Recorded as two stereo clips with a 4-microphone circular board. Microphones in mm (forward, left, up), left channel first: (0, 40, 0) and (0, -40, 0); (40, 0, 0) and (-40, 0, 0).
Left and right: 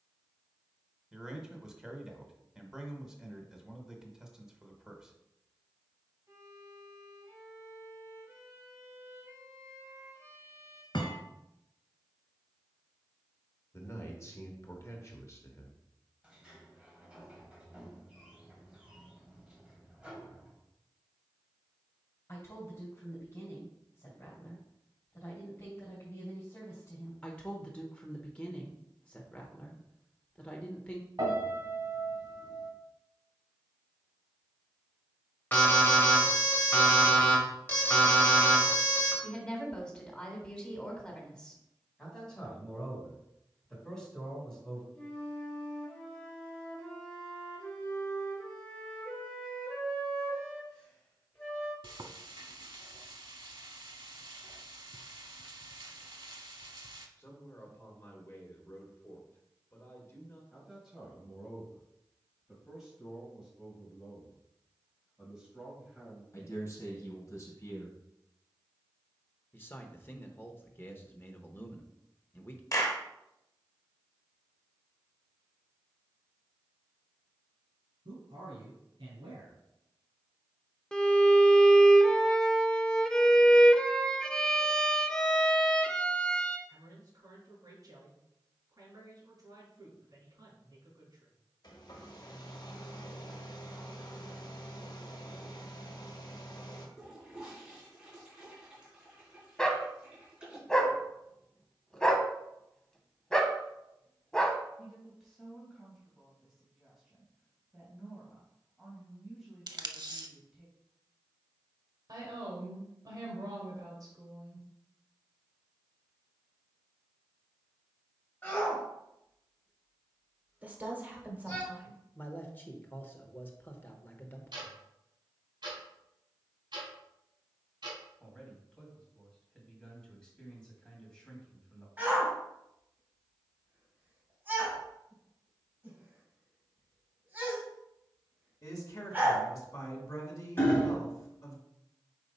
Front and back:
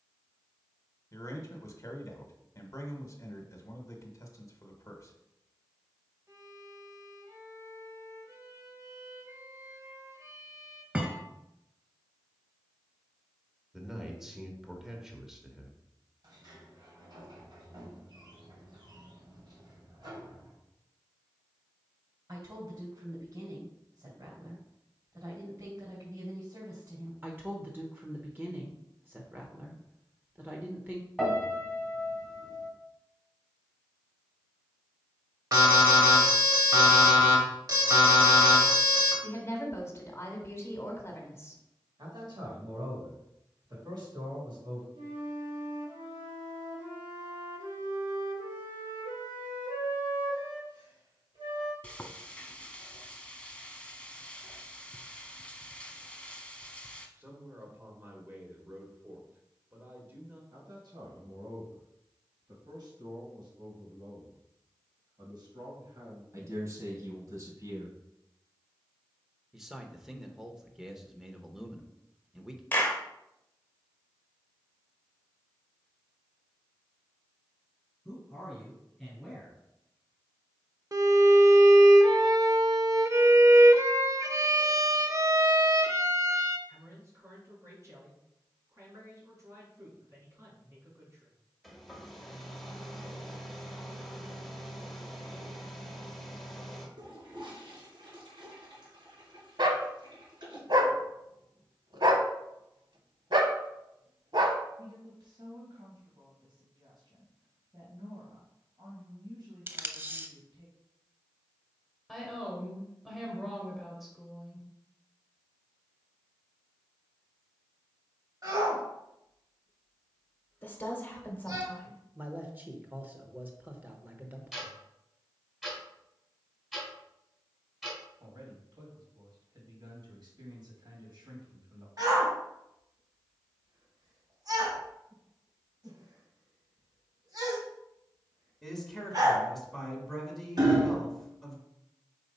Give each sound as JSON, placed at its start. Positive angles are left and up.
{"t": 1.1, "sound": "a man speaking", "azimuth_deg": -10, "distance_m": 1.1}
{"t": 6.3, "sound": "a violin", "azimuth_deg": -140, "distance_m": 1.4}
{"t": 10.9, "sound": "a thud", "azimuth_deg": 105, "distance_m": 1.2}
{"t": 13.7, "sound": "a man speaking", "azimuth_deg": 100, "distance_m": 1.1}
{"t": 16.2, "sound": "a sliding door", "azimuth_deg": -165, "distance_m": 2.0}
{"t": 22.3, "sound": "a woman speaking", "azimuth_deg": 140, "distance_m": 2.5}
{"t": 27.2, "sound": "a woman speaking", "azimuth_deg": 150, "distance_m": 0.9}
{"t": 31.2, "sound": "a piano", "azimuth_deg": -90, "distance_m": 2.5}
{"t": 35.5, "sound": "an alarm", "azimuth_deg": 155, "distance_m": 1.9}
{"t": 39.2, "sound": "a woman speaking", "azimuth_deg": 20, "distance_m": 1.4}
{"t": 42.0, "sound": "a man speaking", "azimuth_deg": 175, "distance_m": 3.0}
{"t": 45.0, "sound": "a flute", "azimuth_deg": 165, "distance_m": 3.0}
{"t": 51.8, "sound": "frying", "azimuth_deg": -75, "distance_m": 0.7}
{"t": 57.2, "sound": "a man speaking", "azimuth_deg": 130, "distance_m": 1.6}
{"t": 60.5, "sound": "a man speaking", "azimuth_deg": -175, "distance_m": 2.5}
{"t": 66.3, "sound": "a man speaking", "azimuth_deg": 140, "distance_m": 2.5}
{"t": 69.5, "sound": "a man speaking", "azimuth_deg": 105, "distance_m": 0.8}
{"t": 72.7, "sound": "a clap", "azimuth_deg": 55, "distance_m": 1.1}
{"t": 78.0, "sound": "a man speaking", "azimuth_deg": -85, "distance_m": 2.5}
{"t": 80.9, "sound": "a violin", "azimuth_deg": 165, "distance_m": 0.6}
{"t": 86.7, "sound": "a man speaking", "azimuth_deg": -130, "distance_m": 3.5}
{"t": 91.6, "sound": "a hair dryer", "azimuth_deg": 90, "distance_m": 1.1}
{"t": 97.0, "sound": "a toilet flushing", "azimuth_deg": -170, "distance_m": 3.0}
{"t": 99.6, "sound": "a dog barking", "azimuth_deg": 170, "distance_m": 0.9}
{"t": 104.8, "sound": "a woman speaking", "azimuth_deg": 180, "distance_m": 2.5}
{"t": 109.7, "sound": "tape being pulled", "azimuth_deg": -120, "distance_m": 0.5}
{"t": 112.1, "sound": "a woman speaking", "azimuth_deg": -90, "distance_m": 1.8}
{"t": 118.4, "sound": "a shout", "azimuth_deg": 150, "distance_m": 2.5}
{"t": 120.6, "sound": "a woman speaking", "azimuth_deg": -40, "distance_m": 1.3}
{"t": 122.2, "sound": "a man speaking", "azimuth_deg": 135, "distance_m": 1.0}
{"t": 124.5, "sound": "ticking", "azimuth_deg": -95, "distance_m": 3.0}
{"t": 128.2, "sound": "a man speaking", "azimuth_deg": 170, "distance_m": 2.5}
{"t": 132.0, "sound": "a shout", "azimuth_deg": -155, "distance_m": 3.0}
{"t": 138.6, "sound": "a man speaking", "azimuth_deg": 85, "distance_m": 1.6}
{"t": 140.6, "sound": "hammering", "azimuth_deg": 150, "distance_m": 1.6}